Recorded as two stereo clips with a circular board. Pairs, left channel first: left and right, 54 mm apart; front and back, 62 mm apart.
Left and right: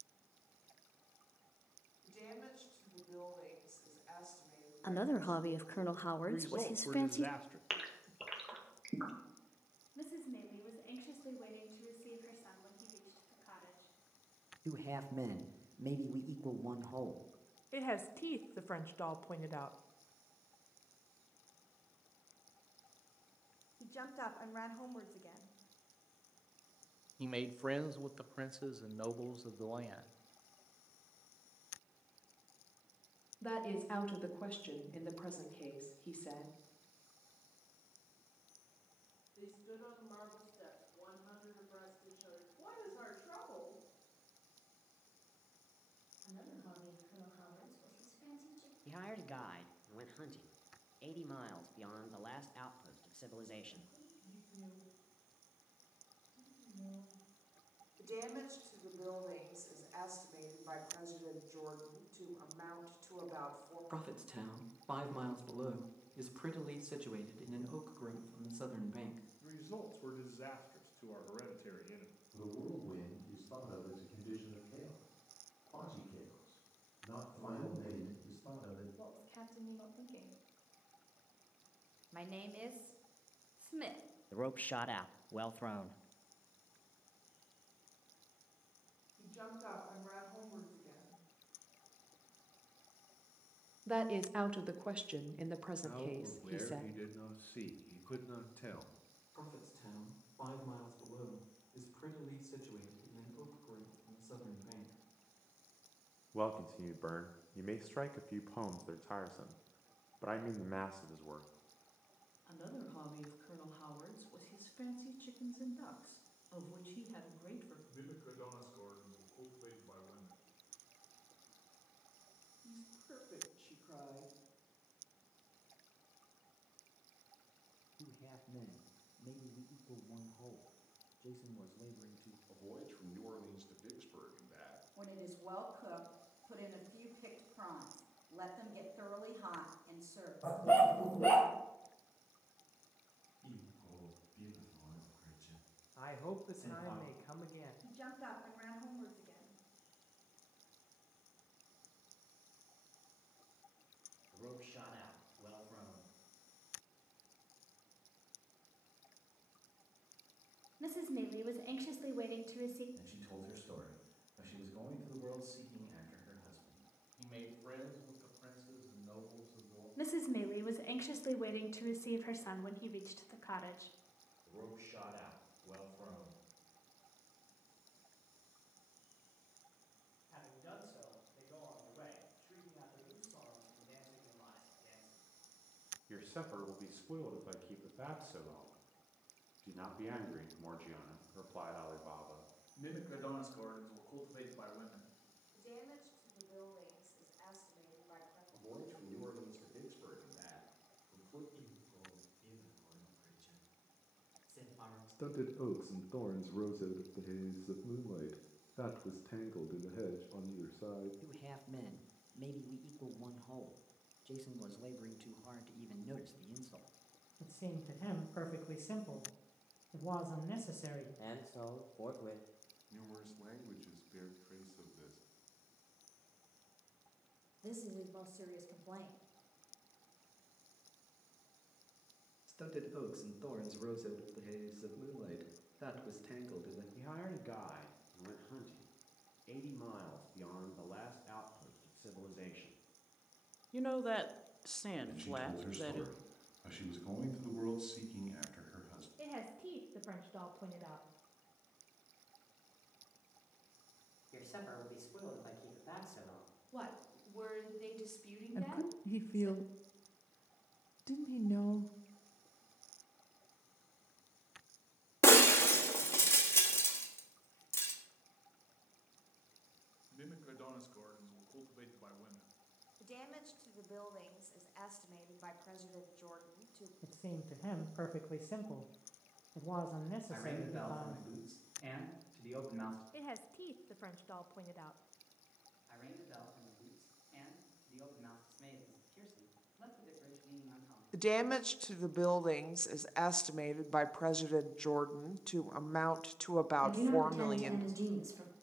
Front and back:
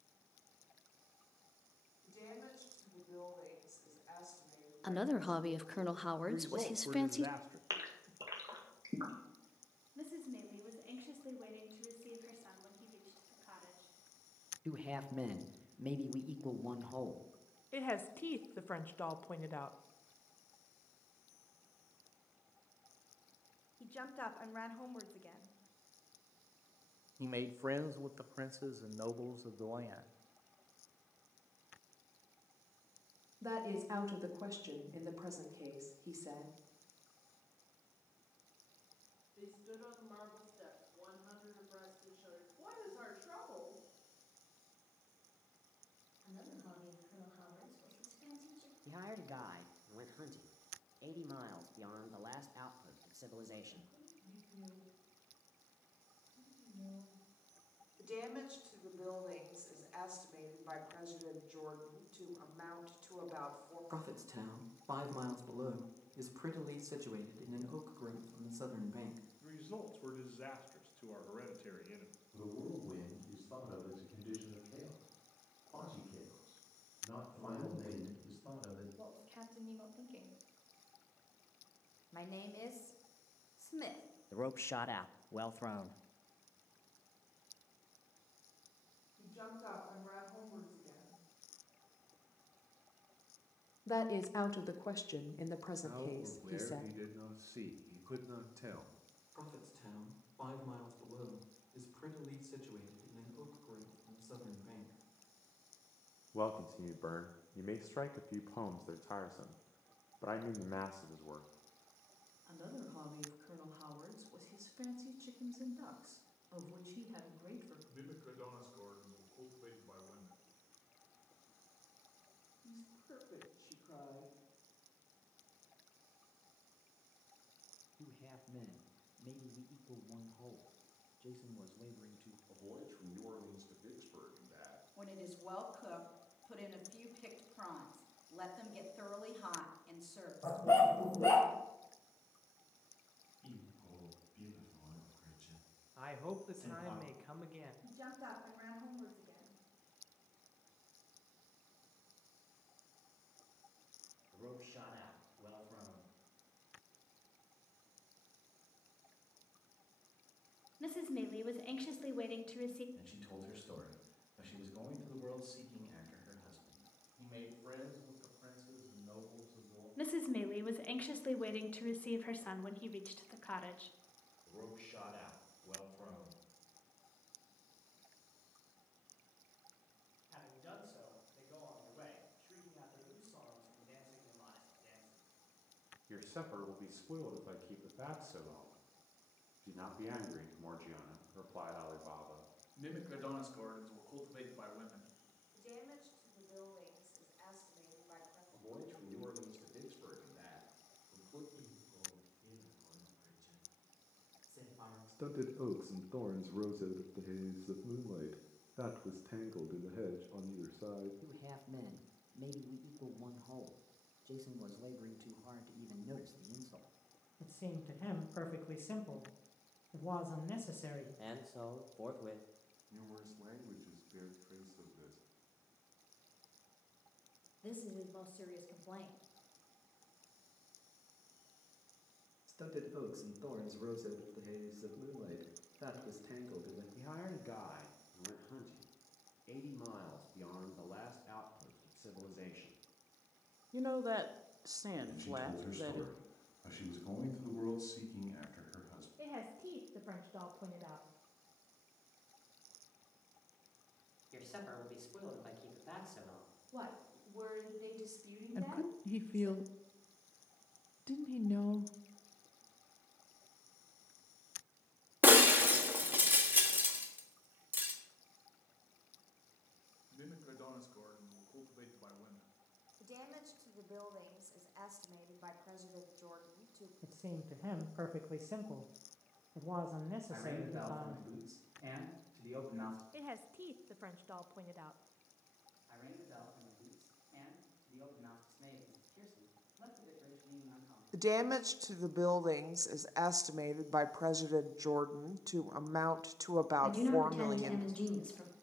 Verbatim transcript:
Damage to the buildings is estimated. Another hobby of Colonel Howard's was his fancy. Missus Maylie was anxiously waiting to receive her son when he reached the cottage. Two half men. Maybe we equal one whole. It has teeth, the French doll pointed out. He jumped up and ran homewards again. He made friends with the princes and nobles of the land. That is out of the question in the present case, he said. They stood on the marble steps, one hundred abreast each other. What is our trouble? Another hobby of Colonel Howard's was his fancy chicken. He hired a guide and went hunting, eighty miles beyond the last outpost of civilization. The damage to the buildings is estimated by President Jordan to amount to about four. Prophetstown, five miles below, is prettily situated in an oak grove on the southern bank. The results were disastrous to our hereditary enemy. The whirlwind is thought of as a condition of chaos. Quasi chaos, not final name, is thought of as. What was Captain Nemo thinking? My name is Smith. The rope shot out, well thrown. He jumped up and ran homewards again. That is out of the question in the present How case, he said. He did not see, he could not tell. Prophetstown, five miles below, is prettily situated in an oak grove on the southern bank. Well, continued Byrne, you may strike a few poems that are tiresome, but I mean the mass of his work. Another hobby of Colonel Howard's was his fancy chickens and ducks, of which he had a great for. Mimicrodona's garden was cultivated by women. He's perfect, she cried. Two half men, maybe we equal one whole. Jason was laboring to. A voyage from New Orleans to Vicksburg and back. When it is well cooked, put in a few picked prawns. Let them get thoroughly hot and serve. I hope the time may come again. He jumped up and ran homewards again. The rope shot out, well thrown. Missus Maylie was anxiously waiting to receive. And she told her story, how she was going through the world seeking after her husband. He made friends with the princes and nobles of the world. Missus Maylie was anxiously waiting to receive her son when he reached the cottage. The rope shot out. Well thrown. Having done so, they go on their way, shrieking out their new songs and dancing their lives to dance. Your supper will be spoiled if I keep the fat so long. Do not be angry, Morgiana, replied Ali Baba. Mimicrodona's gardens were cultivated by women. The damage to the buildings is estimated by. A voyage from New Orleans to Vicksburg and back. Stunted oaks and thorns rose out of the haze of moonlight. That was tangled in the hedge on either side. Two half men. Maybe we equal one whole. Jason was laboring too hard to even notice the insult. It seemed to him perfectly simple. It was unnecessary. And so, forthwith. Numerous languages bear trace of this. This is his most serious complaint. Stunted oaks and thorns rose out of the haze of moonlight. That was tangled in the. He hired a guide and went hunting, eighty miles beyond the last outpost of civilization. You know that sand flat that it. How she was going through the world seeking after her husband. It has teeth, the French doll pointed out. Your supper will be spoiled if I keep it back so long. What? Were they disputing and that? And couldn't he feel? Didn't he know? Mimicrodona's gardens were cultivated by women. The damage to the buildings is estimated by President Jordan to. It seemed to him perfectly simple. It was unnecessary. I rang the bell for my boots and to the open mouth. It has teeth, the French doll pointed out. I rang the bell for my boots and to the open mouth dismay of Missus Pearson left the vicarage being uncomfortable. The damage to the buildings is estimated by President Jordan to amount to about four million.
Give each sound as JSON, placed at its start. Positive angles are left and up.
{"t": 2.0, "sound": "a woman speaking", "azimuth_deg": 15, "distance_m": 4.5}
{"t": 4.8, "sound": "a woman speaking", "azimuth_deg": 95, "distance_m": 0.5}
{"t": 6.3, "sound": "a man speaking", "azimuth_deg": 165, "distance_m": 0.6}
{"t": 7.7, "sound": "a gasp", "azimuth_deg": -175, "distance_m": 1.8}
{"t": 9.9, "sound": "a woman speaking", "azimuth_deg": 125, "distance_m": 3.0}
{"t": 14.7, "sound": "a man speaking", "azimuth_deg": -110, "distance_m": 1.0}
{"t": 17.7, "sound": "a woman speaking", "azimuth_deg": 55, "distance_m": 0.7}
{"t": 23.8, "sound": "a woman speaking", "azimuth_deg": 65, "distance_m": 1.0}
{"t": 27.2, "sound": "a man speaking", "azimuth_deg": -165, "distance_m": 0.6}
{"t": 33.4, "sound": "a woman speaking", "azimuth_deg": 155, "distance_m": 1.8}
{"t": 39.4, "sound": "a woman speaking", "azimuth_deg": 95, "distance_m": 2.5}
{"t": 46.2, "sound": "a woman speaking", "azimuth_deg": 70, "distance_m": 6.0}
{"t": 48.9, "sound": "a man speaking", "azimuth_deg": 165, "distance_m": 1.0}
{"t": 53.7, "sound": "a woman speaking", "azimuth_deg": 65, "distance_m": 6.0}
{"t": 58.0, "sound": "a woman speaking", "azimuth_deg": -110, "distance_m": 3.0}
{"t": 63.9, "sound": "a man speaking", "azimuth_deg": -160, "distance_m": 1.6}
{"t": 69.4, "sound": "a man speaking", "azimuth_deg": 70, "distance_m": 1.4}
{"t": 72.3, "sound": "a man speaking", "azimuth_deg": 65, "distance_m": 3.5}
{"t": 77.3, "sound": "a man speaking", "azimuth_deg": 80, "distance_m": 5.5}
{"t": 79.0, "sound": "a woman speaking", "azimuth_deg": 110, "distance_m": 2.5}
{"t": 82.1, "sound": "a woman speaking", "azimuth_deg": -25, "distance_m": 1.3}
{"t": 84.3, "sound": "a man speaking", "azimuth_deg": 35, "distance_m": 0.5}
{"t": 89.2, "sound": "a woman speaking", "azimuth_deg": 25, "distance_m": 4.0}
{"t": 93.9, "sound": "a woman speaking", "azimuth_deg": -20, "distance_m": 0.9}
{"t": 95.8, "sound": "a man speaking", "azimuth_deg": 145, "distance_m": 1.2}
{"t": 99.3, "sound": "a man speaking", "azimuth_deg": 80, "distance_m": 5.0}
{"t": 106.3, "sound": "a man speaking", "azimuth_deg": 15, "distance_m": 0.7}
{"t": 112.5, "sound": "a woman speaking", "azimuth_deg": 145, "distance_m": 2.0}
{"t": 117.9, "sound": "a man speaking", "azimuth_deg": 100, "distance_m": 3.5}
{"t": 122.6, "sound": "a woman speaking", "azimuth_deg": -5, "distance_m": 2.5}
{"t": 128.0, "sound": "a man speaking", "azimuth_deg": 75, "distance_m": 1.0}
{"t": 132.5, "sound": "a man speaking", "azimuth_deg": -165, "distance_m": 2.0}
{"t": 135.0, "sound": "a woman speaking", "azimuth_deg": -90, "distance_m": 2.5}
{"t": 140.4, "sound": "a dog barking", "azimuth_deg": 40, "distance_m": 3.0}
{"t": 143.4, "sound": "a man speaking", "azimuth_deg": 75, "distance_m": 7.0}
{"t": 146.0, "sound": "a man speaking", "azimuth_deg": 100, "distance_m": 0.9}
{"t": 147.8, "sound": "a woman speaking", "azimuth_deg": 170, "distance_m": 3.0}
{"t": 154.3, "sound": "a man speaking", "azimuth_deg": -140, "distance_m": 4.0}
{"t": 160.8, "sound": "a woman speaking", "azimuth_deg": -75, "distance_m": 1.8}
{"t": 162.9, "sound": "a man speaking", "azimuth_deg": -80, "distance_m": 3.0}
{"t": 167.2, "sound": "a man speaking", "azimuth_deg": 180, "distance_m": 4.0}
{"t": 170.0, "sound": "a woman speaking", "azimuth_deg": 65, "distance_m": 1.2}
{"t": 174.5, "sound": "a man speaking", "azimuth_deg": -80, "distance_m": 3.0}
{"t": 180.3, "sound": "a man speaking", "azimuth_deg": 60, "distance_m": 6.0}
{"t": 186.1, "sound": "a man speaking", "azimuth_deg": -145, "distance_m": 1.4}
{"t": 192.8, "sound": "a man speaking", "azimuth_deg": 85, "distance_m": 3.0}
{"t": 195.5, "sound": "a woman speaking", "azimuth_deg": 75, "distance_m": 6.0}
{"t": 198.5, "sound": "a man speaking", "azimuth_deg": -115, "distance_m": 4.0}
{"t": 201.5, "sound": "a man speaking", "azimuth_deg": -165, "distance_m": 4.0}
{"t": 205.1, "sound": "a man speaking", "azimuth_deg": 130, "distance_m": 0.7}
{"t": 211.2, "sound": "a man speaking", "azimuth_deg": -175, "distance_m": 1.2}
{"t": 217.4, "sound": "a man speaking", "azimuth_deg": 50, "distance_m": 1.1}
{"t": 221.2, "sound": "a man speaking", "azimuth_deg": 90, "distance_m": 0.9}
{"t": 222.9, "sound": "a man speaking", "azimuth_deg": 175, "distance_m": 1.7}
{"t": 227.6, "sound": "a woman speaking", "azimuth_deg": -65, "distance_m": 1.9}
{"t": 232.5, "sound": "a man speaking", "azimuth_deg": -165, "distance_m": 1.9}
{"t": 236.9, "sound": "a man speaking", "azimuth_deg": 40, "distance_m": 1.1}
{"t": 243.7, "sound": "a woman speaking", "azimuth_deg": 170, "distance_m": 0.7}
{"t": 245.1, "sound": "a man speaking", "azimuth_deg": -10, "distance_m": 3.0}
{"t": 249.2, "sound": "a woman speaking", "azimuth_deg": -150, "distance_m": 1.2}
{"t": 254.3, "sound": "a man speaking", "azimuth_deg": 80, "distance_m": 3.5}
{"t": 256.7, "sound": "a woman speaking", "azimuth_deg": 170, "distance_m": 3.0}
{"t": 258.6, "sound": "a woman speaking", "azimuth_deg": 60, "distance_m": 0.6}
{"t": 265.2, "sound": "breaking glass", "azimuth_deg": 125, "distance_m": 1.5}
{"t": 270.1, "sound": "a man speaking", "azimuth_deg": 15, "distance_m": 1.5}
{"t": 273.0, "sound": "a woman speaking", "azimuth_deg": 165, "distance_m": 1.5}
{"t": 277.0, "sound": "a man speaking", "azimuth_deg": 140, "distance_m": 0.6}
{"t": 280.3, "sound": "a man speaking", "azimuth_deg": 180, "distance_m": 3.0}
{"t": 283.1, "sound": "a woman speaking", "azimuth_deg": 130, "distance_m": 0.5}
{"t": 285.9, "sound": "a man speaking", "azimuth_deg": 175, "distance_m": 3.5}
{"t": 291.1, "sound": "a woman speaking", "azimuth_deg": 165, "distance_m": 0.5}
{"t": 296.8, "sound": "a woman speaking", "azimuth_deg": -70, "distance_m": 2.0}